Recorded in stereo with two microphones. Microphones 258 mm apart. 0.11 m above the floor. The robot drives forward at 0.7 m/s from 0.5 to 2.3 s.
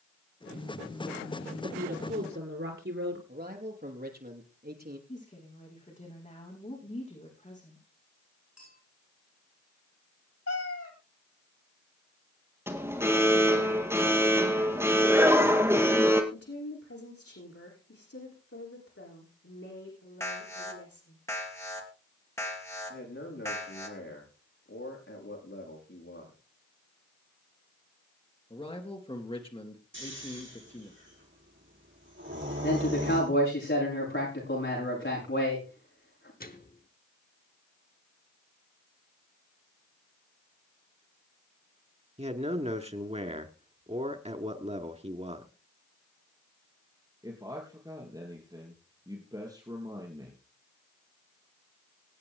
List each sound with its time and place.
1.6 s a woman speaking: 55° right (ahead or behind), 2.5 m; by 3.2 s 50° right (ahead or behind), 3 m
3.3 s a man speaking: 40° right (ahead or behind), 3 m
5.1 s a woman speaking: 30° left (ahead or behind), 8 m
8.6 s a bell: 80° left, 9.5 m
10.5 s a cat meowing: 70° left (ahead or behind), 2 m
12.7 s an alarm: 10° right (ahead or behind), 1.9 m
16.3 s a woman speaking: 65° left (ahead or behind), 5.5 m
20.2 s an alarm: 10° left (ahead or behind), 2.5 m
22.9 s a man speaking: 55° left (ahead or behind), 6 m
28.5 s a man speaking: 20° left (ahead or behind), 2.5 m
29.9 s snoring: 50° right (ahead or behind), 7.5 m
32.6 s a man speaking: 50° left (ahead or behind), 9.5 m
36.4 s a microwave: 35° left (ahead or behind), 1.1 m
42.2 s a man speaking: 25° right (ahead or behind), 1.1 m
47.2 s a man speaking: 15° right (ahead or behind), 3 m